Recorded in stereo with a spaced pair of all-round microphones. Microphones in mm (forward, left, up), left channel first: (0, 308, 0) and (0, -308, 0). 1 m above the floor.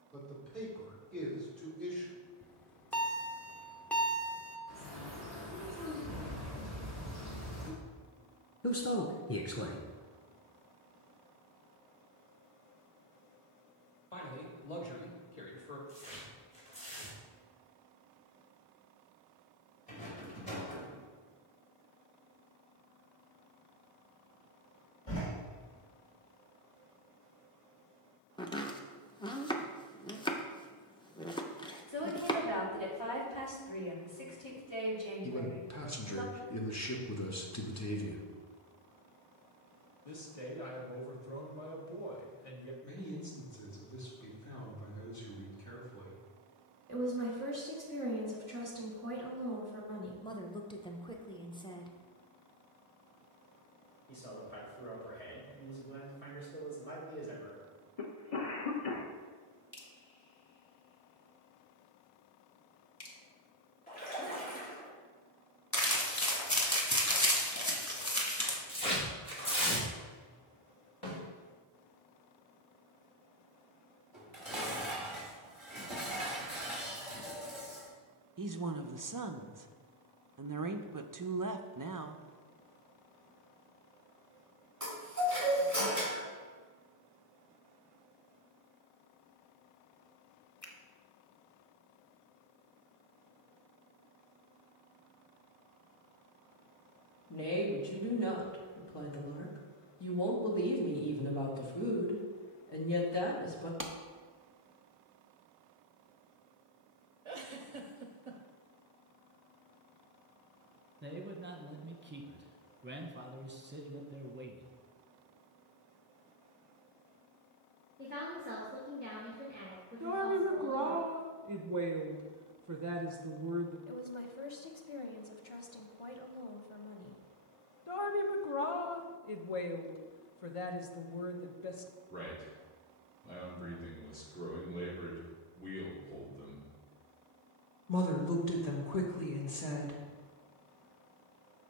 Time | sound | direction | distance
0.1 | a man speaking | centre (ahead or behind) | 3 m
2.4 | a bell | centre (ahead or behind) | 0.7 m
4.7 | a bird | 30° left (ahead or behind) | 3 m
8.6 | a man speaking | 25° left (ahead or behind) | 0.6 m
14.1 | a man speaking | 75° left (ahead or behind) | 1.8 m
15.9 | tearing paper | 10° right (ahead or behind) | 3 m
19.9 | a rattle | 10° left (ahead or behind) | 2.5 m
25.1 | a door slam | 55° left (ahead or behind) | 2.5 m
28.4 | chopping | 10° left (ahead or behind) | 0.6 m
31.9 | a woman speaking | 40° left (ahead or behind) | 2.5 m
35.2 | a man speaking | 25° left (ahead or behind) | 1.1 m
40.0 | a man speaking | 60° left (ahead or behind) | 1.5 m
42.8 | a man speaking | 25° left (ahead or behind) | 2.5 m
46.9 | a woman speaking | 30° right (ahead or behind) | 2 m
50.2 | a woman speaking | 10° left (ahead or behind) | 0.7 m
54.1 | a man speaking | 15° left (ahead or behind) | 3.5 m
58.0 | a cough | 65° left (ahead or behind) | 1.1 m
59.7 | dripping | 60° left (ahead or behind) | 1.2 m
63.9 | a splash | 15° left (ahead or behind) | 3 m
65.7 | crumpling | 25° left (ahead or behind) | 1.6 m
68.7 | tearing paper | 10° left (ahead or behind) | 1.7 m
71.0 | a snare drum | 50° left (ahead or behind) | 3 m
74.1 | dishes clattering | 45° right (ahead or behind) | 1.7 m
78.4 | a woman speaking | 35° right (ahead or behind) | 0.5 m
84.8 | a chime | 25° right (ahead or behind) | 2.5 m
90.6 | a finger snap | 30° left (ahead or behind) | 1.1 m
97.3 | a woman speaking | 40° left (ahead or behind) | 1.7 m
103.8 | a clap | 20° right (ahead or behind) | 0.8 m
107.2 | a giggle | 50° right (ahead or behind) | 0.9 m
111.0 | a man speaking | 15° right (ahead or behind) | 0.8 m
118.0 | a woman speaking | 15° right (ahead or behind) | 1.4 m
120.0 | a woman speaking | 30° right (ahead or behind) | 0.6 m
123.9 | a woman speaking | 45° left (ahead or behind) | 0.9 m
127.9 | a woman speaking | 55° left (ahead or behind) | 0.7 m
132.1 | a man speaking | 15° left (ahead or behind) | 2.5 m
137.9 | a woman speaking | 75° left (ahead or behind) | 1.4 m